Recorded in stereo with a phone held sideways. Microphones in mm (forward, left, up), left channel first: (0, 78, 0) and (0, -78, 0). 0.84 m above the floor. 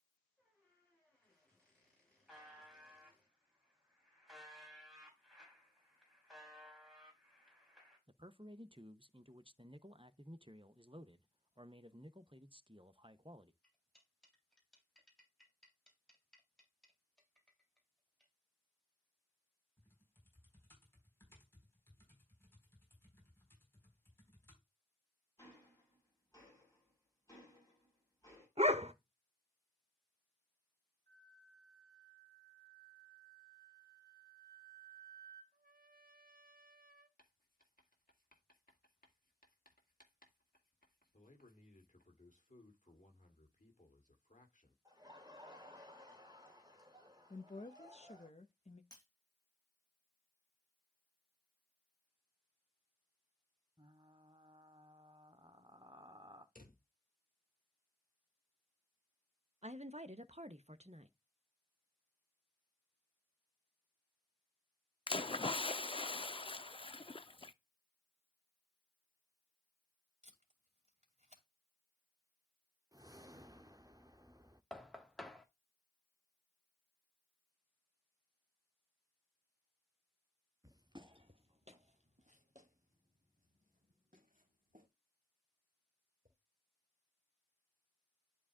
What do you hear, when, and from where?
0.4 s a squeak: 5° left (ahead or behind), 6 m
2.3 s a buzzer: 5° right (ahead or behind), 4.5 m
8.1 s a man speaking: 35° right (ahead or behind), 0.6 m
13.6 s cutlery clinking: 5° left (ahead or behind), 3 m
19.8 s typing on a keyboard: 15° left (ahead or behind), 4.5 m
25.4 s ticking: 20° left (ahead or behind), 8 m
28.6 s a dog barking: 40° right (ahead or behind), 0.7 m
31.1 s a flute: 20° left (ahead or behind), 7.5 m
35.5 s a trumpet: 70° right (ahead or behind), 1.0 m
37.2 s writing: 65° left (ahead or behind), 1.8 m
41.1 s a man speaking: 55° left (ahead or behind), 2.5 m
44.9 s laughter: 25° right (ahead or behind), 3 m
47.3 s a woman speaking: 45° left (ahead or behind), 0.9 m
48.9 s breaking glass: 25° left (ahead or behind), 3.5 m
53.8 s frying: 35° right (ahead or behind), 0.9 m
56.5 s a drawer: 60° left (ahead or behind), 1.8 m
59.6 s a woman speaking: 45° right (ahead or behind), 0.7 m
65.1 s a splash: 35° left (ahead or behind), 0.5 m
70.2 s tape being pulled: 50° right (ahead or behind), 2.5 m
72.9 s a whoosh: 25° right (ahead or behind), 0.5 m
74.7 s knocking: 5° left (ahead or behind), 1.4 m
80.6 s footsteps: 20° right (ahead or behind), 0.8 m; by 84.9 s 60° right (ahead or behind), 3 m
86.2 s a drawer: 60° right (ahead or behind), 3 m